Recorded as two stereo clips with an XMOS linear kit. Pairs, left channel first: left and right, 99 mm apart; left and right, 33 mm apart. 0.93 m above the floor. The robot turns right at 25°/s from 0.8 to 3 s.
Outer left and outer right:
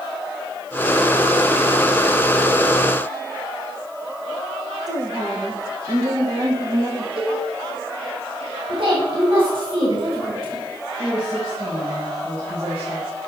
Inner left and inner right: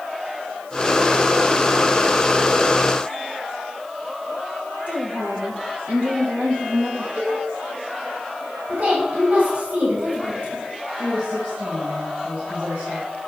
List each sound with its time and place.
4.9 s a woman speaking: 40° right (ahead or behind), 1.4 m
7.2 s a cowbell: 70° right (ahead or behind), 3 m
8.7 s a woman speaking: 55° right (ahead or behind), 3.5 m
10.9 s a woman speaking: 70° right (ahead or behind), 4 m